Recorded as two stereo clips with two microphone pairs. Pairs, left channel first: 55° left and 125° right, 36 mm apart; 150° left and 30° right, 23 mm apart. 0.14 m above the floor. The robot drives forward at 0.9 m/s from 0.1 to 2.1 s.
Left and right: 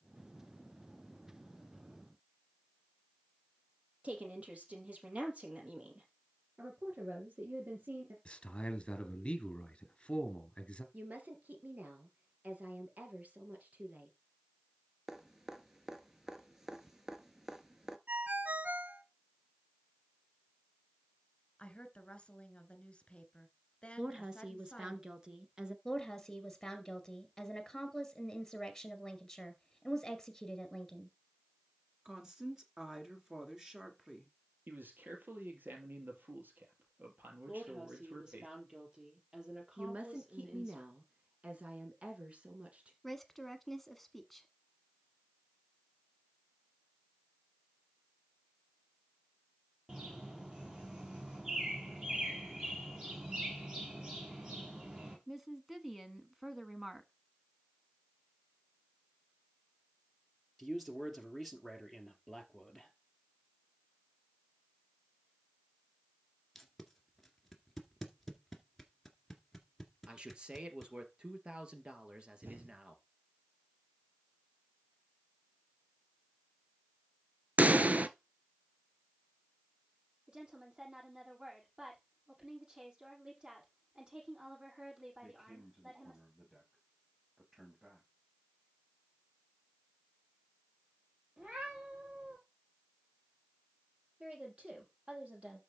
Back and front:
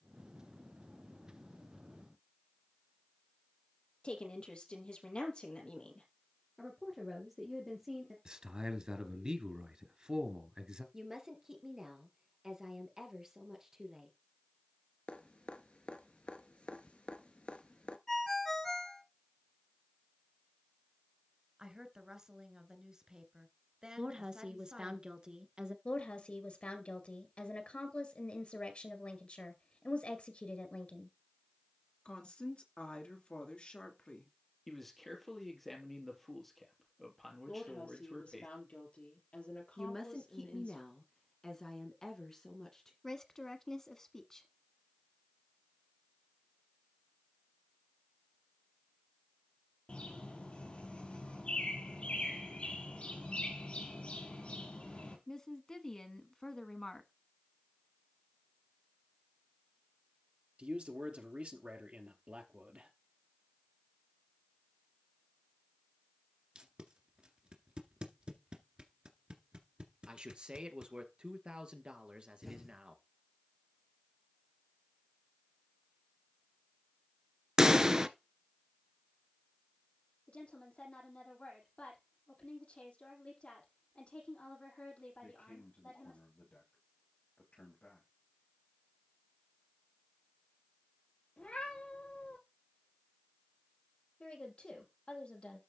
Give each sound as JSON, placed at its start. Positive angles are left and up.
{"t": 4.0, "sound": "a woman speaking", "azimuth_deg": -170, "distance_m": 4.0}
{"t": 6.6, "sound": "a woman speaking", "azimuth_deg": -110, "distance_m": 3.0}
{"t": 8.2, "sound": "a man speaking", "azimuth_deg": 5, "distance_m": 2.0}
{"t": 10.9, "sound": "a woman speaking", "azimuth_deg": -90, "distance_m": 3.5}
{"t": 15.1, "sound": "dripping", "azimuth_deg": 160, "distance_m": 1.1}
{"t": 18.1, "sound": "a ringtone", "azimuth_deg": -135, "distance_m": 1.1}
{"t": 21.6, "sound": "a woman speaking", "azimuth_deg": 15, "distance_m": 1.6}
{"t": 24.0, "sound": "a woman speaking", "azimuth_deg": -60, "distance_m": 1.7}
{"t": 25.9, "sound": "a woman speaking", "azimuth_deg": 140, "distance_m": 2.0}
{"t": 32.0, "sound": "a woman speaking", "azimuth_deg": 170, "distance_m": 2.5}
{"t": 34.7, "sound": "a man speaking", "azimuth_deg": -125, "distance_m": 3.5}
{"t": 37.5, "sound": "a woman speaking", "azimuth_deg": 170, "distance_m": 3.5}
{"t": 39.8, "sound": "a woman speaking", "azimuth_deg": -150, "distance_m": 2.0}
{"t": 43.0, "sound": "a woman speaking", "azimuth_deg": 130, "distance_m": 1.2}
{"t": 49.9, "sound": "a bird", "azimuth_deg": 175, "distance_m": 4.5}
{"t": 55.3, "sound": "a woman speaking", "azimuth_deg": 165, "distance_m": 1.1}
{"t": 60.6, "sound": "a man speaking", "azimuth_deg": -35, "distance_m": 2.5}
{"t": 66.5, "sound": "tape being pulled", "azimuth_deg": -25, "distance_m": 1.9}
{"t": 70.1, "sound": "a man speaking", "azimuth_deg": -65, "distance_m": 2.0}
{"t": 72.4, "sound": "an explosion", "azimuth_deg": -110, "distance_m": 0.7}
{"t": 77.6, "sound": "a pop", "azimuth_deg": -90, "distance_m": 0.7}
{"t": 80.3, "sound": "a woman speaking", "azimuth_deg": 180, "distance_m": 7.5}
{"t": 85.2, "sound": "a man speaking", "azimuth_deg": 160, "distance_m": 6.5}
{"t": 91.4, "sound": "a cat meowing", "azimuth_deg": -175, "distance_m": 7.0}
{"t": 94.2, "sound": "a woman speaking", "azimuth_deg": -175, "distance_m": 5.5}